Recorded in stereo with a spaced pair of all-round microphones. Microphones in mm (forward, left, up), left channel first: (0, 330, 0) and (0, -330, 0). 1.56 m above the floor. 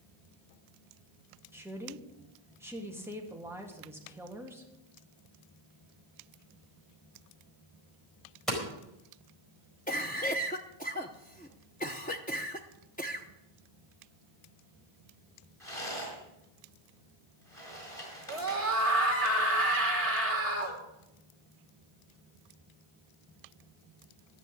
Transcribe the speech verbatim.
Should he? Should he save the lives of his killers?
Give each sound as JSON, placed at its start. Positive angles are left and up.
{"t": 1.5, "sound": "a woman speaking", "side_deg": -5, "distance_m": 2.0}
{"t": 8.5, "sound": "hammering", "side_deg": 0, "distance_m": 4.5}
{"t": 9.9, "sound": "a cough", "side_deg": 15, "distance_m": 0.8}
{"t": 15.6, "sound": "a rattle", "side_deg": 55, "distance_m": 4.5}
{"t": 18.3, "sound": "a scream", "side_deg": -20, "distance_m": 3.0}